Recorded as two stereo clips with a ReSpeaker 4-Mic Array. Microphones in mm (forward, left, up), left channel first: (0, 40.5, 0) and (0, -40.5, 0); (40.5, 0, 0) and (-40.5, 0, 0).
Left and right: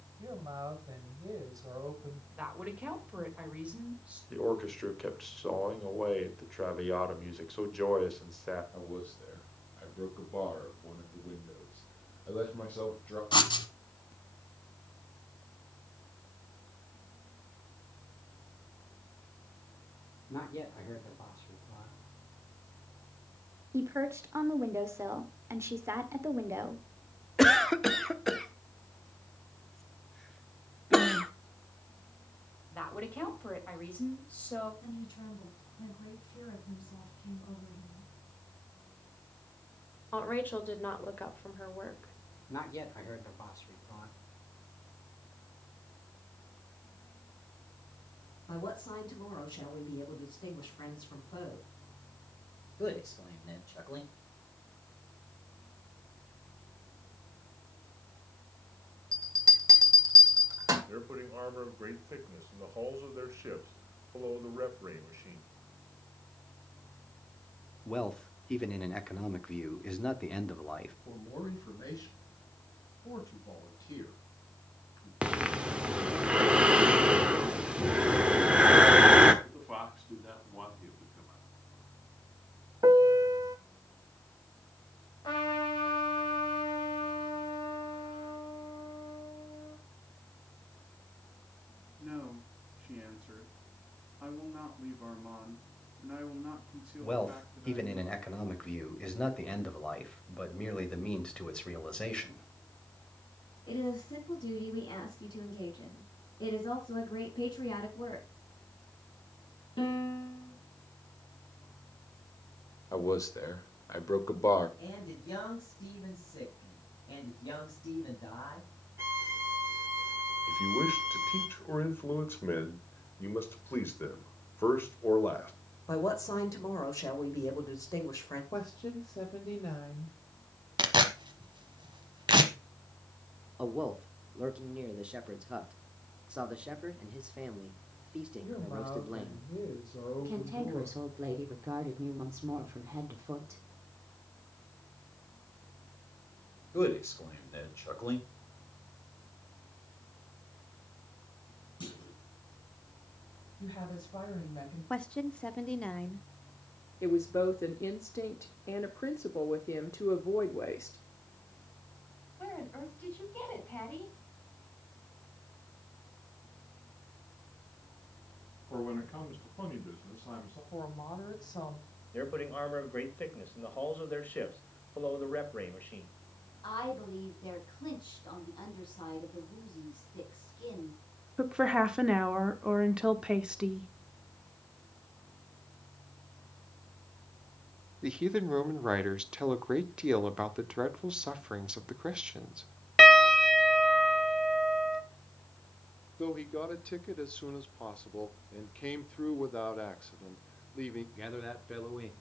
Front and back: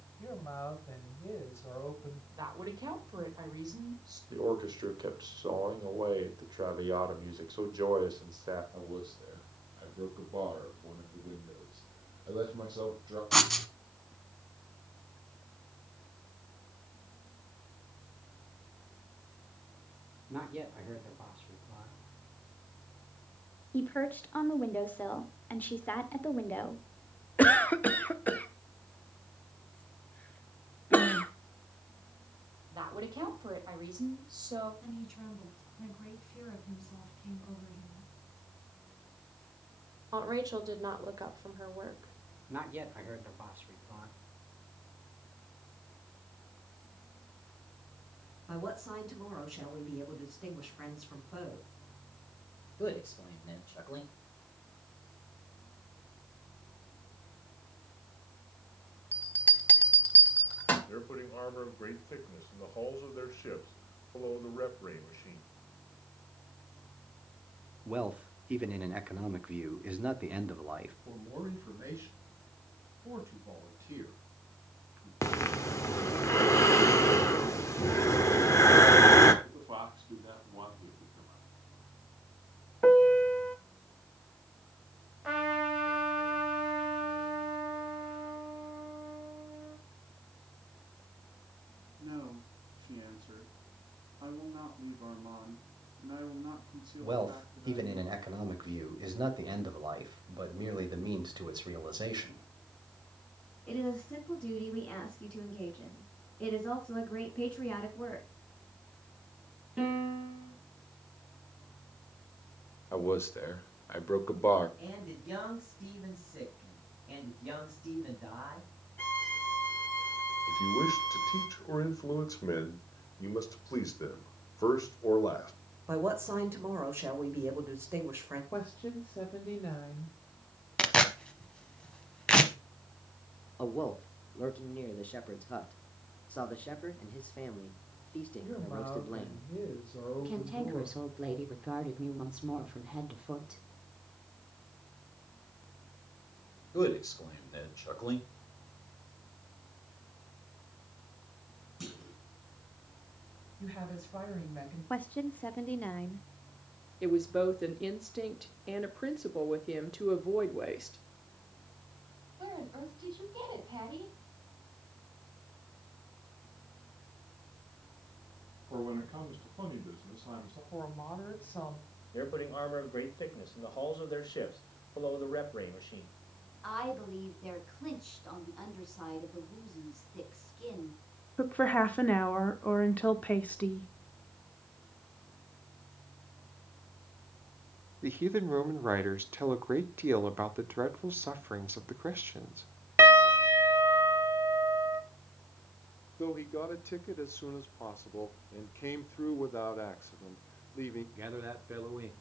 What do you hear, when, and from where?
0.2 s a man speaking: 60° right, 2.5 m
2.3 s a woman speaking: 160° right, 2.5 m
4.3 s a man speaking: straight behind, 1.9 m
8.7 s a man speaking: 160° left, 2 m
13.3 s writing: 85° left, 1.0 m
20.3 s a man speaking: 110° left, 1.5 m
23.7 s a woman speaking: 60° right, 1.4 m
27.4 s a cough: 5° left, 0.8 m
32.7 s a woman speaking: 160° left, 2.5 m
34.8 s a woman speaking: 85° left, 5 m
40.1 s a woman speaking: 155° left, 1.7 m
42.5 s a man speaking: 120° left, 1.9 m
48.5 s a woman speaking: 95° left, 5.5 m
52.8 s a man speaking: 55° left, 2.5 m
59.1 s a bell: 65° right, 1.7 m
60.9 s a man speaking: 45° right, 1.8 m
67.8 s a man speaking: 150° left, 0.9 m
71.0 s a man speaking: 125° left, 3.5 m
75.2 s breathing: 25° right, 1.0 m
79.4 s a man speaking: straight behind, 3.5 m
82.8 s a piano: 75° right, 0.6 m
85.2 s a trumpet: 95° left, 3 m
92.0 s a man speaking: 175° right, 3.5 m
97.0 s a man speaking: 170° left, 2 m
103.7 s a woman speaking: 75° left, 5.5 m
109.8 s a piano: 105° left, 3.5 m
112.9 s a man speaking: 55° left, 1.3 m
114.8 s a man speaking: 100° left, 3.5 m
119.0 s a violin: 55° right, 1.7 m
120.5 s a man speaking: 35° left, 1.8 m
125.9 s a woman speaking: 125° left, 2 m
128.5 s a woman speaking: 60° left, 1.6 m
130.8 s tearing paper: 80° right, 1.1 m
133.6 s a man speaking: 40° right, 1.3 m
138.4 s a man speaking: 70° left, 2 m
140.2 s a woman speaking: 110° right, 1.2 m
146.7 s a man speaking: 40° left, 3 m
151.8 s a clunk: 90° left, 3.5 m
153.6 s a woman speaking: 90° left, 7 m
154.9 s a woman speaking: 35° left, 0.8 m
157.0 s a woman speaking: 95° left, 0.8 m
162.4 s a woman speaking: 155° left, 3.5 m
168.7 s a man speaking: 150° left, 3 m
170.7 s a woman speaking: 65° left, 2.5 m
172.1 s a man speaking: 25° left, 1.8 m
176.6 s a woman speaking: 85° left, 4.5 m
181.4 s a woman speaking: 35° right, 0.9 m
188.0 s a man speaking: 155° right, 0.8 m
193.0 s a piano: straight behind, 0.9 m
196.2 s a man speaking: 25° left, 0.8 m
201.2 s a man speaking: straight behind, 1.1 m